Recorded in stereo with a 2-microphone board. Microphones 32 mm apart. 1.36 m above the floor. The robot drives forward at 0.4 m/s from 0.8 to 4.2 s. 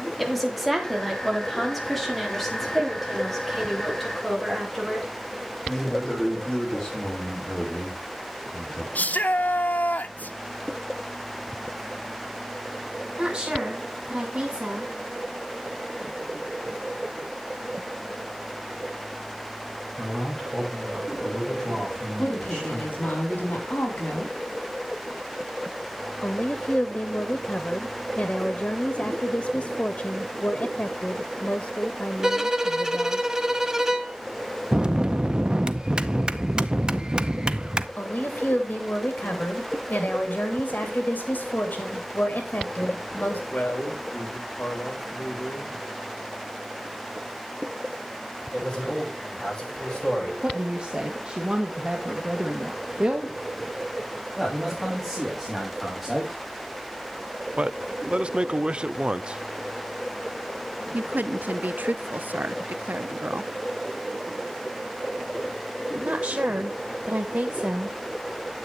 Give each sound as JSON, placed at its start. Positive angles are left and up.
{"t": 0.2, "sound": "a woman speaking", "side_deg": 5, "distance_m": 3.0}
{"t": 5.7, "sound": "a man speaking", "side_deg": 15, "distance_m": 4.5}
{"t": 8.9, "sound": "a shout", "side_deg": 60, "distance_m": 0.9}
{"t": 13.2, "sound": "a woman speaking", "side_deg": -35, "distance_m": 6.0}
{"t": 20.0, "sound": "a man speaking", "side_deg": 20, "distance_m": 7.0}
{"t": 22.2, "sound": "a woman speaking", "side_deg": 75, "distance_m": 3.5}
{"t": 26.2, "sound": "a woman speaking", "side_deg": 50, "distance_m": 0.7}
{"t": 32.2, "sound": "a violin", "side_deg": -10, "distance_m": 0.8}
{"t": 34.7, "sound": "a bell", "side_deg": -25, "distance_m": 0.6}
{"t": 38.0, "sound": "a woman speaking", "side_deg": 65, "distance_m": 3.0}
{"t": 43.5, "sound": "a man speaking", "side_deg": 60, "distance_m": 3.0}
{"t": 48.5, "sound": "a man speaking", "side_deg": 20, "distance_m": 7.0}
{"t": 50.4, "sound": "a woman speaking", "side_deg": -30, "distance_m": 1.2}
{"t": 54.4, "sound": "a man speaking", "side_deg": 0, "distance_m": 3.5}
{"t": 57.6, "sound": "a man speaking", "side_deg": -35, "distance_m": 0.5}
{"t": 60.9, "sound": "a woman speaking", "side_deg": -65, "distance_m": 0.5}
{"t": 66.0, "sound": "a woman speaking", "side_deg": -70, "distance_m": 1.1}